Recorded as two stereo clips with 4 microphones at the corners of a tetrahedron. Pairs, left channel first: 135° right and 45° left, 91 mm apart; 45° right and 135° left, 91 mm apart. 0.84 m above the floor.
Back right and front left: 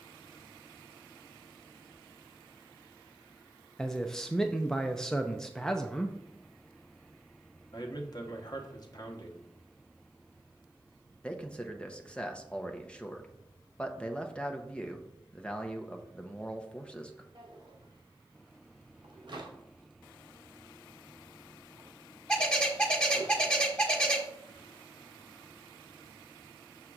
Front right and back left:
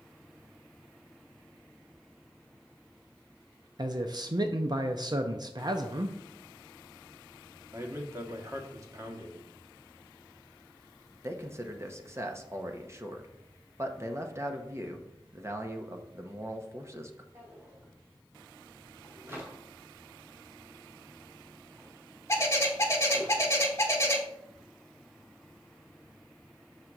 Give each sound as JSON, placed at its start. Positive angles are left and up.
{"t": 3.8, "sound": "a man speaking", "azimuth_deg": 140, "distance_m": 0.5}
{"t": 7.7, "sound": "a man speaking", "azimuth_deg": -175, "distance_m": 1.3}
{"t": 11.2, "sound": "a man speaking", "azimuth_deg": 155, "distance_m": 0.9}
{"t": 17.4, "sound": "a drawer", "azimuth_deg": 75, "distance_m": 1.9}
{"t": 22.3, "sound": "a bird", "azimuth_deg": -65, "distance_m": 1.1}